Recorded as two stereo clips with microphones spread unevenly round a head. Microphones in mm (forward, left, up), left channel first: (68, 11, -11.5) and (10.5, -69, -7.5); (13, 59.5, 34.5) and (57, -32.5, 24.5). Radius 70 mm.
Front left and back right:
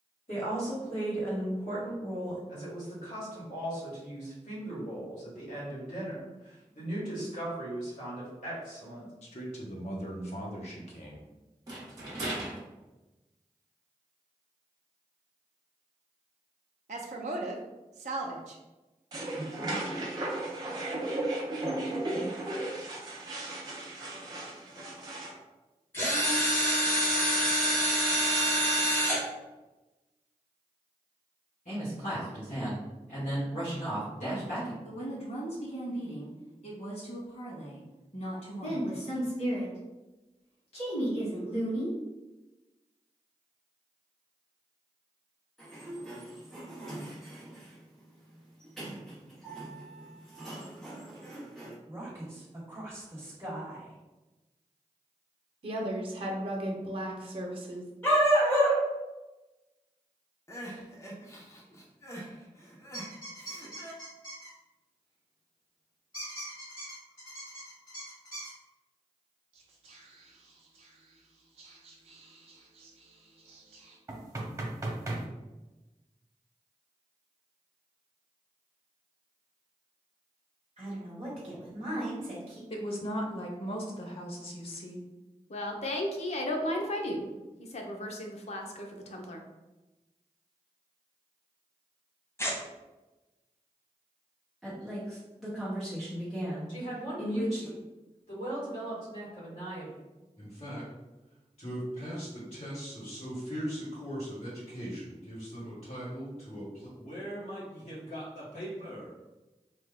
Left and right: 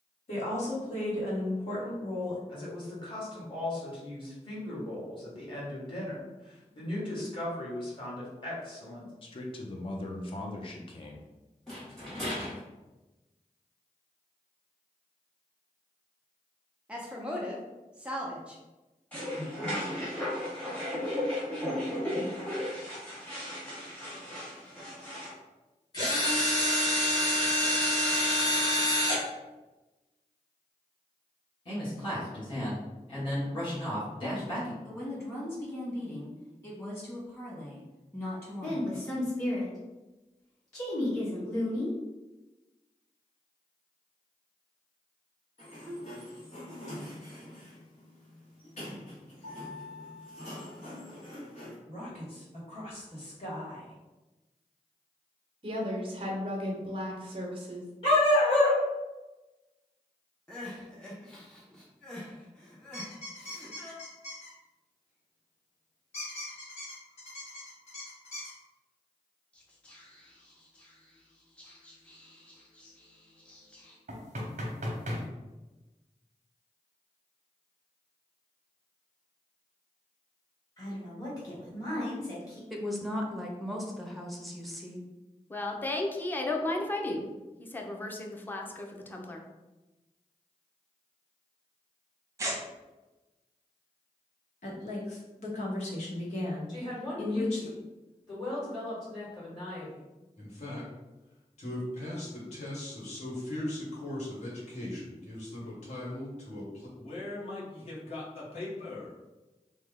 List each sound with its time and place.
0.3 s a woman speaking: 100° left, 1.3 m
2.5 s a woman speaking: 75° left, 1.7 m
9.2 s a man speaking: 85° left, 0.6 m
11.7 s a rattle: 165° right, 0.9 m
16.9 s a woman speaking: 145° right, 0.5 m
19.1 s dishes clattering: 170° right, 0.6 m
25.9 s a drill: 110° left, 1.1 m
31.6 s a man speaking: 75° left, 1.3 m
34.8 s a woman speaking: 50° left, 1.6 m
38.6 s a woman speaking: 55° left, 1.8 m
45.6 s a sliding door: 145° left, 0.9 m
51.9 s a woman speaking: 165° left, 1.1 m
55.6 s a woman speaking: 100° right, 0.7 m
58.0 s a dog barking: 125° left, 1.4 m
60.5 s crying: 55° left, 0.6 m
62.9 s a squeak: 110° left, 1.7 m
69.5 s whispering: 160° right, 0.6 m
74.1 s knocking: 70° right, 0.7 m
80.8 s a woman speaking: straight behind, 1.2 m
82.7 s a woman speaking: 25° left, 0.6 m
85.5 s a woman speaking: 45° left, 0.5 m
92.4 s tearing paper: 5° right, 0.8 m
94.6 s a woman speaking: 145° left, 0.8 m
96.7 s a woman speaking: 80° left, 2.0 m
100.4 s a man speaking: 105° left, 1.4 m
107.0 s a man speaking: 90° left, 1.4 m